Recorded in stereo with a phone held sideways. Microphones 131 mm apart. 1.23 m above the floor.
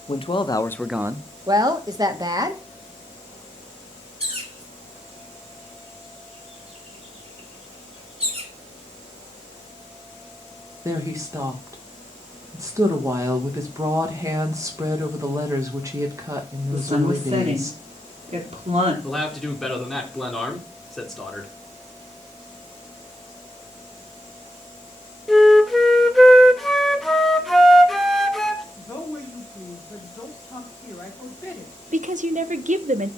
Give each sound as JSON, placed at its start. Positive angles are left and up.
{"t": 0.1, "sound": "a man speaking", "side_deg": 50, "distance_m": 1.0}
{"t": 1.5, "sound": "a woman speaking", "side_deg": -30, "distance_m": 1.4}
{"t": 4.2, "sound": "a bird", "side_deg": -50, "distance_m": 2.5}
{"t": 10.8, "sound": "a woman speaking", "side_deg": -25, "distance_m": 1.6}
{"t": 16.7, "sound": "a woman speaking", "side_deg": -60, "distance_m": 3.5}
{"t": 19.0, "sound": "a man speaking", "side_deg": 0, "distance_m": 4.0}
{"t": 25.3, "sound": "a flute", "side_deg": 0, "distance_m": 0.9}
{"t": 28.8, "sound": "a woman speaking", "side_deg": 15, "distance_m": 3.0}
{"t": 31.9, "sound": "a woman speaking", "side_deg": -75, "distance_m": 0.8}